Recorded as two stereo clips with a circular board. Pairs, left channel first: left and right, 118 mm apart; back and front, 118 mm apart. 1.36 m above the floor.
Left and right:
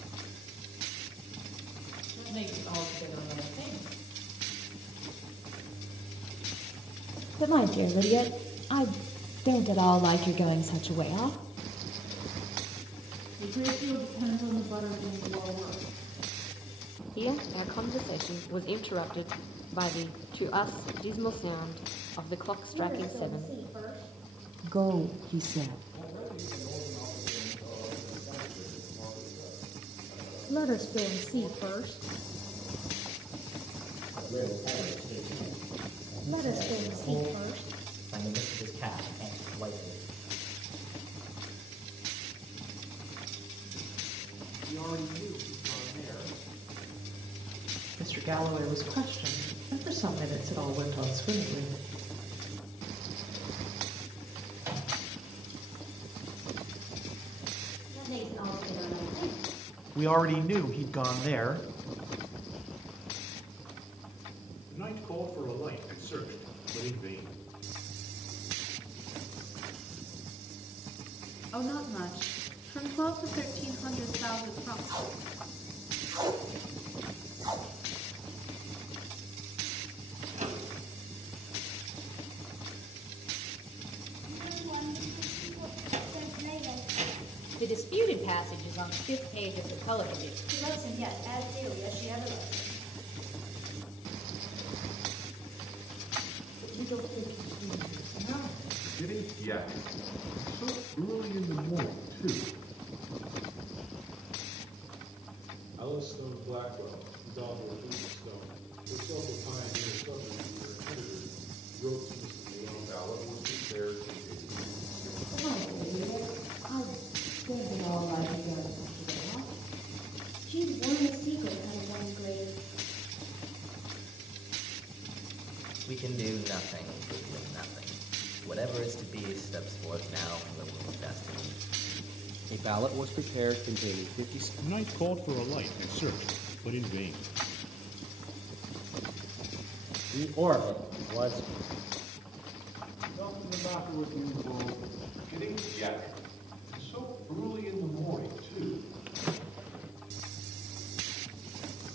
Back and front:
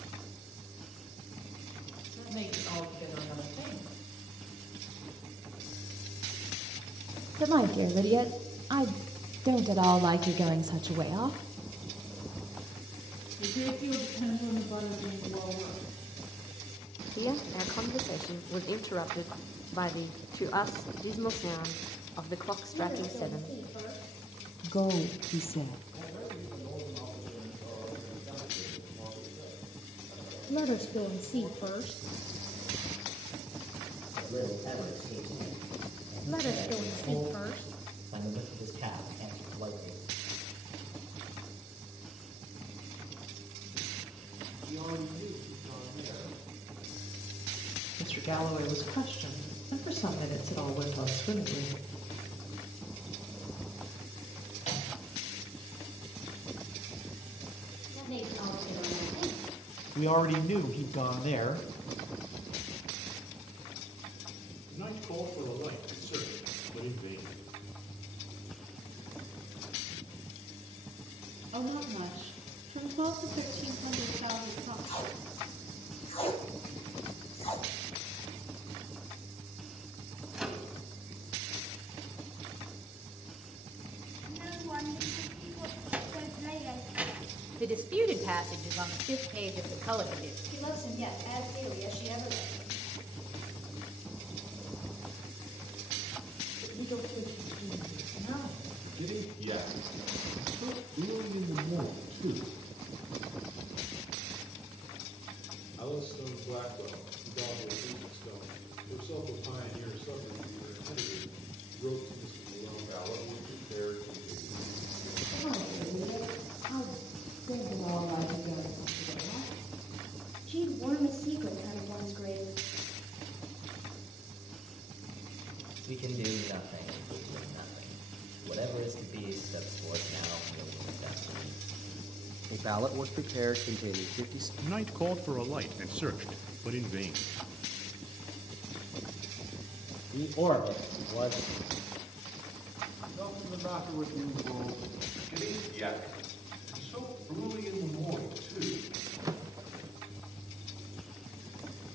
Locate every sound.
2.1 s a woman speaking: 120° left, 5 m
7.4 s a woman speaking: 55° left, 0.7 m
13.4 s a woman speaking: 145° right, 2.5 m
17.2 s a woman speaking: 125° left, 0.6 m
22.7 s a woman speaking: 155° right, 3 m
24.6 s a woman speaking: 145° right, 0.5 m
25.9 s a man speaking: 115° left, 8 m
30.5 s a woman speaking: 145° left, 0.6 m
34.1 s a man speaking: 125° left, 6.5 m
36.3 s a woman speaking: 105° right, 1.0 m
38.1 s a man speaking: 10° right, 1.3 m
44.6 s a man speaking: 20° left, 2.5 m
48.0 s a woman speaking: 150° right, 2.5 m
54.6 s a microwave: 160° right, 1.5 m
57.9 s a woman speaking: 150° left, 8 m
60.0 s a man speaking: 170° left, 1.0 m
64.7 s a man speaking: 160° left, 3.5 m
71.5 s a woman speaking: 15° left, 2.5 m
74.9 s tape being pulled: 145° right, 1.4 m
80.3 s a microwave: 90° right, 1.6 m
84.2 s a child speaking: 80° right, 1.4 m
87.6 s a woman speaking: 75° left, 0.7 m
90.5 s a woman speaking: 160° right, 4.5 m
96.6 s a woman speaking: 130° left, 4 m
98.8 s a man speaking: 30° left, 3.5 m
105.8 s a man speaking: 140° right, 5 m
112.7 s a man speaking: 160° left, 5.5 m
115.3 s a woman speaking: 140° left, 3.5 m
120.5 s a woman speaking: 95° left, 4 m
125.9 s a man speaking: straight ahead, 1.4 m
132.5 s a man speaking: 55° right, 0.6 m
134.6 s a man speaking: 80° left, 0.6 m
140.1 s a man speaking: 150° right, 0.8 m
143.1 s a man speaking: 95° left, 2 m
145.2 s a man speaking: 95° left, 6.5 m
149.1 s a drawer: 25° right, 0.6 m